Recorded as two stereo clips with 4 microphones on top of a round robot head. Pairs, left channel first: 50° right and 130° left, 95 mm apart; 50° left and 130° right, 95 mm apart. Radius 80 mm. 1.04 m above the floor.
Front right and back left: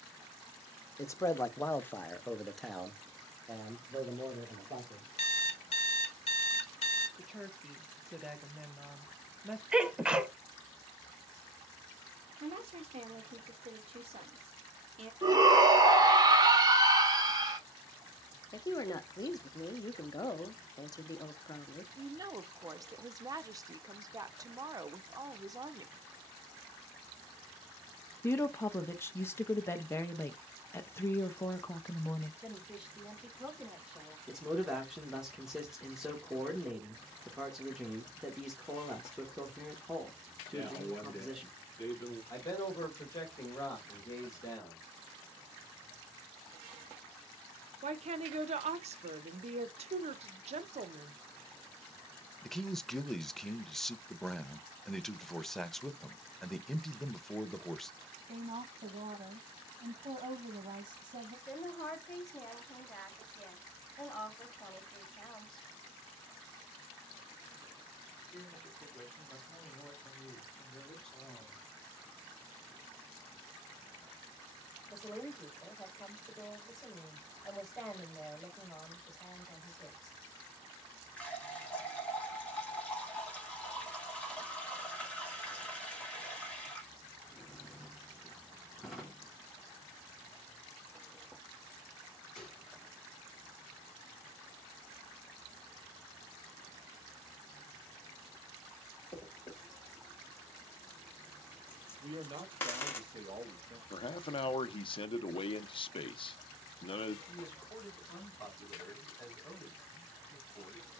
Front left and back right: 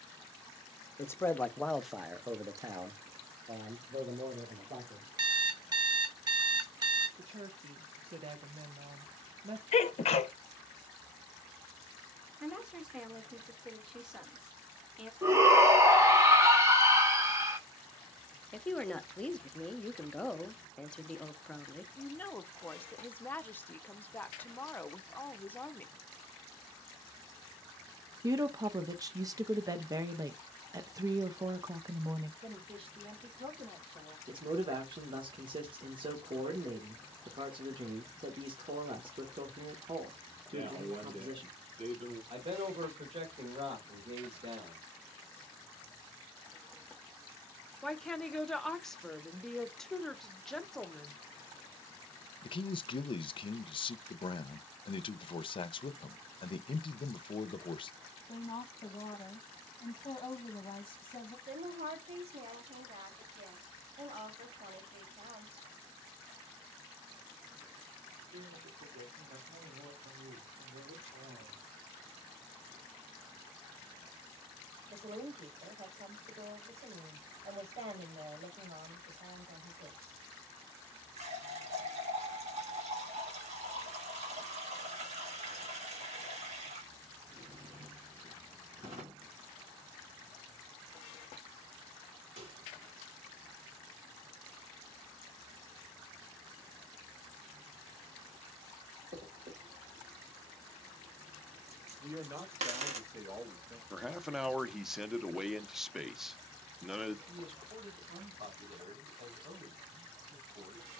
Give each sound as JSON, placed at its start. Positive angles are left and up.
{"t": 1.0, "sound": "a man speaking", "azimuth_deg": 0, "distance_m": 0.8}
{"t": 5.2, "sound": "an alarm clock", "azimuth_deg": -75, "distance_m": 1.0}
{"t": 7.2, "sound": "a woman speaking", "azimuth_deg": -145, "distance_m": 0.6}
{"t": 9.7, "sound": "a sneeze", "azimuth_deg": 45, "distance_m": 0.5}
{"t": 12.4, "sound": "a woman speaking", "azimuth_deg": 150, "distance_m": 1.4}
{"t": 15.2, "sound": "a shout", "azimuth_deg": 175, "distance_m": 1.7}
{"t": 18.5, "sound": "a woman speaking", "azimuth_deg": -25, "distance_m": 0.7}
{"t": 21.9, "sound": "a woman speaking", "azimuth_deg": 110, "distance_m": 0.7}
{"t": 28.2, "sound": "a woman speaking", "azimuth_deg": -100, "distance_m": 0.6}
{"t": 32.4, "sound": "a woman speaking", "azimuth_deg": -150, "distance_m": 1.9}
{"t": 34.3, "sound": "a man speaking", "azimuth_deg": -145, "distance_m": 1.3}
{"t": 40.5, "sound": "a man speaking", "azimuth_deg": -115, "distance_m": 3.0}
{"t": 42.3, "sound": "a man speaking", "azimuth_deg": -110, "distance_m": 1.7}
{"t": 47.8, "sound": "a woman speaking", "azimuth_deg": 135, "distance_m": 0.7}
{"t": 52.4, "sound": "a man speaking", "azimuth_deg": 35, "distance_m": 0.6}
{"t": 58.3, "sound": "a woman speaking", "azimuth_deg": 100, "distance_m": 0.9}
{"t": 61.5, "sound": "a woman speaking", "azimuth_deg": -135, "distance_m": 3.0}
{"t": 68.3, "sound": "a man speaking", "azimuth_deg": -135, "distance_m": 2.5}
{"t": 74.9, "sound": "a woman speaking", "azimuth_deg": -140, "distance_m": 3.5}
{"t": 81.2, "sound": "a running tap", "azimuth_deg": -130, "distance_m": 1.8}
{"t": 87.2, "sound": "a drawer", "azimuth_deg": -145, "distance_m": 1.7}
{"t": 92.4, "sound": "a microwave", "azimuth_deg": -135, "distance_m": 3.0}
{"t": 99.1, "sound": "a dropped coin", "azimuth_deg": -120, "distance_m": 1.2}
{"t": 102.0, "sound": "a man speaking", "azimuth_deg": 165, "distance_m": 1.0}
{"t": 103.9, "sound": "a man speaking", "azimuth_deg": -45, "distance_m": 0.7}
{"t": 107.3, "sound": "a man speaking", "azimuth_deg": -120, "distance_m": 3.5}